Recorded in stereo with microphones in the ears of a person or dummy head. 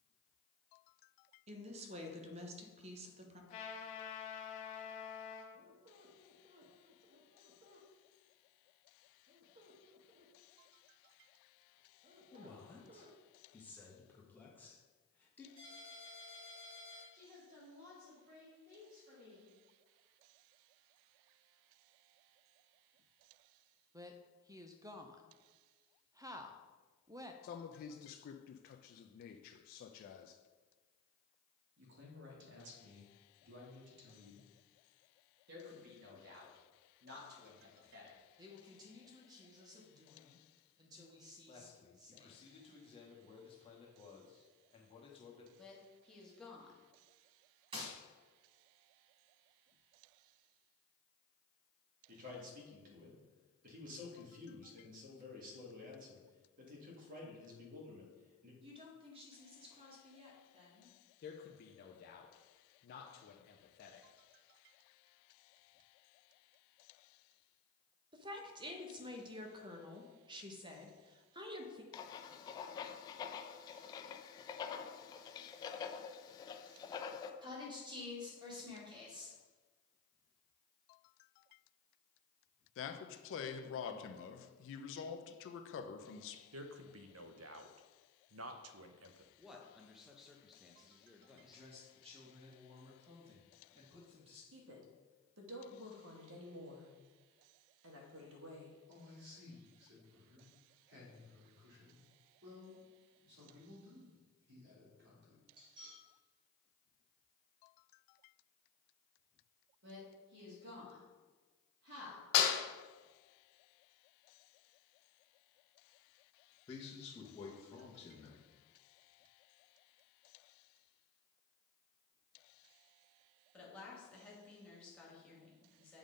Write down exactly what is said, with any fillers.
In this way, the domestic piece of the property. What? He said, perplexed. Did... She has done lots of brave things for me. But he is gone. How? When? Some of his descriptive touches of nature, such as... You claim the right to ask me. Do I need to tell you? There could be no doubt. Not to a hypothetical. They will continue to accuse us of doing until we cease. Lastly, he proceeded to examine where this planet was and what its orbit. But he is gone. He tried speaking to him, but he was so confused and so very slow to answer that they took fright at his bewilderment. You don't think she's Missus Crosby yet, then? There could be no doubt. Not to an empathetic. The fact is, my dear Colonel, she said, I am thinking... Cottage cheese or smearcase? That which play had robbed him of, he resolved to recover from the... There could be no doubt. Not to an empathy. What, under such circumstances, is your advice? Dress the children in warmer clothing and put them to sleep. Keep it, but don't work on it anymore. And I played away. Oh, I see, said Booker, handing her a cushion. Well, so we will do, he added calmly. But he is gone. How? Vases with white frogs in them. But at last the head bee nurse got a hearing.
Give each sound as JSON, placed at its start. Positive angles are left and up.
{"t": 1.5, "sound": "a woman speaking", "side_deg": -35, "distance_m": 1.1}
{"t": 3.5, "sound": "a trumpet", "side_deg": 40, "distance_m": 1.3}
{"t": 5.5, "sound": "a squeak", "side_deg": -40, "distance_m": 1.2}
{"t": 12.3, "sound": "a man speaking", "side_deg": 10, "distance_m": 1.1}
{"t": 15.6, "sound": "a ringtone", "side_deg": -75, "distance_m": 2.0}
{"t": 17.1, "sound": "a woman speaking", "side_deg": -45, "distance_m": 3.5}
{"t": 23.9, "sound": "a woman speaking", "side_deg": -20, "distance_m": 0.6}
{"t": 27.4, "sound": "a man speaking", "side_deg": 55, "distance_m": 0.6}
{"t": 31.8, "sound": "a man speaking", "side_deg": -65, "distance_m": 1.5}
{"t": 35.5, "sound": "a man speaking", "side_deg": -60, "distance_m": 2.0}
{"t": 38.4, "sound": "a man speaking", "side_deg": -25, "distance_m": 1.1}
{"t": 41.5, "sound": "a man speaking", "side_deg": 30, "distance_m": 1.2}
{"t": 45.6, "sound": "a woman speaking", "side_deg": 5, "distance_m": 1.7}
{"t": 47.7, "sound": "a gunshot", "side_deg": -30, "distance_m": 1.4}
{"t": 52.1, "sound": "a man speaking", "side_deg": -50, "distance_m": 1.8}
{"t": 58.6, "sound": "a woman speaking", "side_deg": -35, "distance_m": 2.0}
{"t": 61.2, "sound": "a man speaking", "side_deg": 50, "distance_m": 0.7}
{"t": 68.1, "sound": "a woman speaking", "side_deg": -25, "distance_m": 0.9}
{"t": 71.9, "sound": "writing", "side_deg": 25, "distance_m": 0.5}
{"t": 77.4, "sound": "a woman speaking", "side_deg": -25, "distance_m": 2.5}
{"t": 82.8, "sound": "a man speaking", "side_deg": 70, "distance_m": 0.8}
{"t": 86.5, "sound": "a man speaking", "side_deg": -80, "distance_m": 0.7}
{"t": 89.4, "sound": "a man speaking", "side_deg": -5, "distance_m": 0.7}
{"t": 91.4, "sound": "a man speaking", "side_deg": -30, "distance_m": 1.9}
{"t": 94.5, "sound": "a woman speaking", "side_deg": -70, "distance_m": 1.4}
{"t": 98.9, "sound": "a man speaking", "side_deg": -65, "distance_m": 3.0}
{"t": 105.6, "sound": "cutlery clinking", "side_deg": -30, "distance_m": 3.0}
{"t": 109.8, "sound": "a woman speaking", "side_deg": -60, "distance_m": 2.5}
{"t": 112.3, "sound": "a clap", "side_deg": 85, "distance_m": 2.0}
{"t": 116.7, "sound": "a man speaking", "side_deg": 15, "distance_m": 1.3}
{"t": 123.5, "sound": "a woman speaking", "side_deg": 5, "distance_m": 2.5}